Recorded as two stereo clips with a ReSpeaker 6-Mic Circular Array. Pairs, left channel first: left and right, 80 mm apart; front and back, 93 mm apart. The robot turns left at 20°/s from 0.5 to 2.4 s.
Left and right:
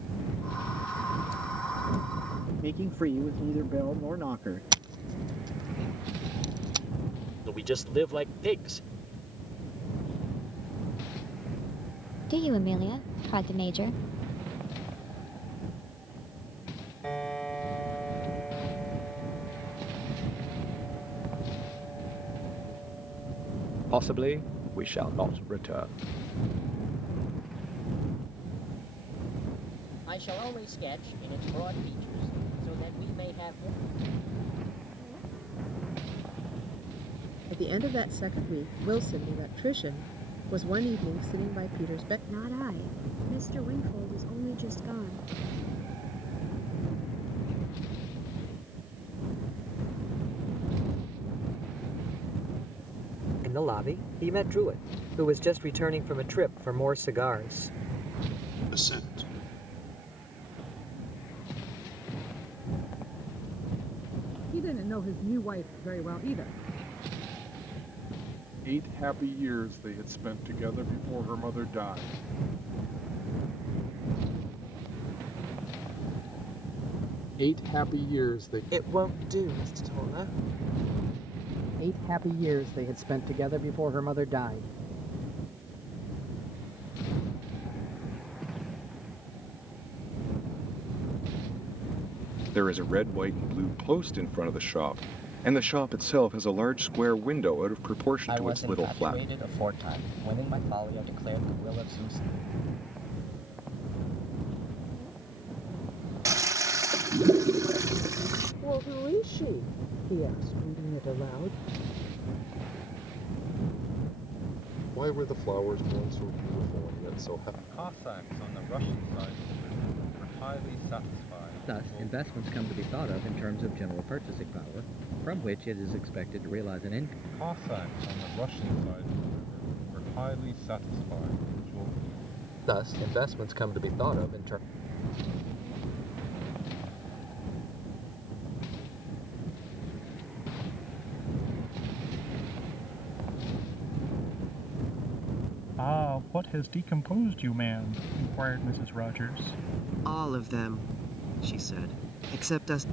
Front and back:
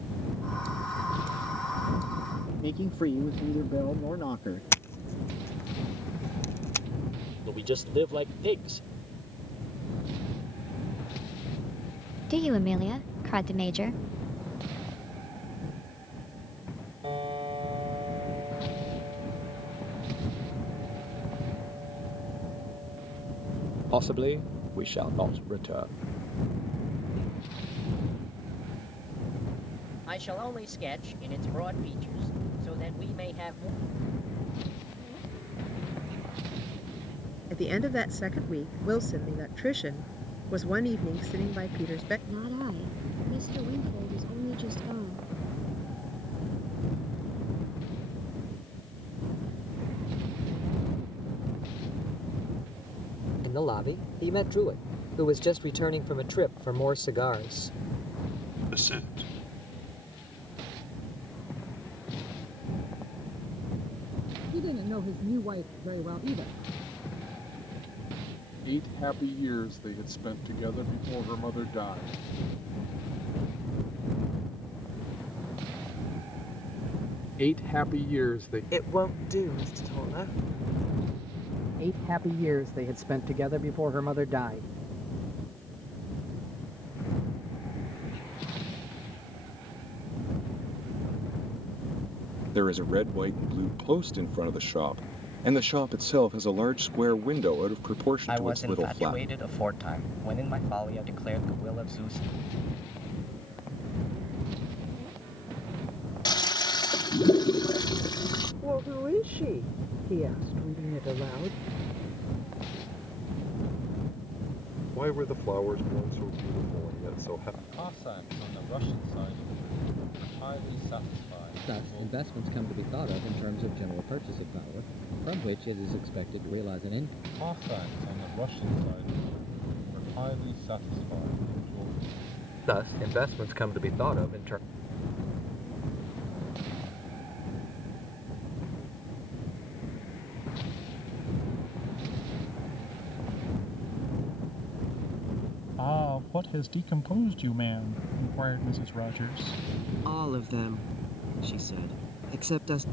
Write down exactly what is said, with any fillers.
Making free with neither bell nor knocker. But we just live like pigs. Do you, Amelia? Cried the Major. Possibly we shall not return. I shall only sketch in its broad features, so that we may have one. At the end of that second week, Wilson, the electrician, was one evening sitting by Peter's beck. Not I. Mister Wingfold is only just gone. In the lobby, he met Druid, who was just returning from a trip for more cigars. Ascent. He didn't know his new wife very well either. Eight happy years they had spent together before her mother died. Eight happy years they... It won't do, Mister Turner. Eight happy years they had spent together before her mother died. There is a red, white, and blue post in front of the shop, and the shop itself has a large square window out of proportion to its little flat. I was infatuated aforetime, when in my folly I declared the will of Zeus. Well, who is she? He asked, reading it aloud. Why were the flowers once so beautiful and yet so happy? Cossacks on the Russian side were highly satisfied. Thus, investments come to be thought of in terms of general purchasing power, from which it is expected to realize an income. Cossacks on the Russian side were highly satisfied. Thus, investments come to be thought of in terms. Ah, what has decomposed you, man? Inquired Missus Rogers. All of them, she said, except us.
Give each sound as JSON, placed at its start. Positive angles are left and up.
{"t": 2.6, "sound": "a man speaking", "azimuth_deg": -35}
{"t": 4.7, "sound": "scissors", "azimuth_deg": -65}
{"t": 7.5, "sound": "a man speaking", "azimuth_deg": 180}
{"t": 12.3, "sound": "a woman speaking", "azimuth_deg": 85}
{"t": 17.0, "sound": "a piano", "azimuth_deg": 170}
{"t": 23.9, "sound": "a man speaking", "azimuth_deg": -165}
{"t": 30.1, "sound": "a man speaking", "azimuth_deg": 85}
{"t": 37.5, "sound": "a woman speaking", "azimuth_deg": -90}
{"t": 42.3, "sound": "a woman speaking", "azimuth_deg": -150}
{"t": 53.4, "sound": "a man speaking", "azimuth_deg": -30}
{"t": 58.7, "sound": "a man speaking", "azimuth_deg": 110}
{"t": 64.5, "sound": "a woman speaking", "azimuth_deg": 155}
{"t": 68.7, "sound": "a man speaking", "azimuth_deg": -30}
{"t": 77.4, "sound": "a man speaking", "azimuth_deg": 75}
{"t": 78.7, "sound": "a woman speaking", "azimuth_deg": -60}
{"t": 81.8, "sound": "a man speaking", "azimuth_deg": -120}
{"t": 92.5, "sound": "a man speaking", "azimuth_deg": -165}
{"t": 98.3, "sound": "a man speaking", "azimuth_deg": -80}
{"t": 106.2, "sound": "a toilet flushing", "azimuth_deg": -40}
{"t": 108.6, "sound": "a woman speaking", "azimuth_deg": 105}
{"t": 115.0, "sound": "a man speaking", "azimuth_deg": 65}
{"t": 117.6, "sound": "a man speaking", "azimuth_deg": 20}
{"t": 121.7, "sound": "a man speaking", "azimuth_deg": -165}
{"t": 127.2, "sound": "a man speaking", "azimuth_deg": -165}
{"t": 132.7, "sound": "a man speaking", "azimuth_deg": -110}
{"t": 145.8, "sound": "a man speaking", "azimuth_deg": 20}
{"t": 150.1, "sound": "a man speaking", "azimuth_deg": 180}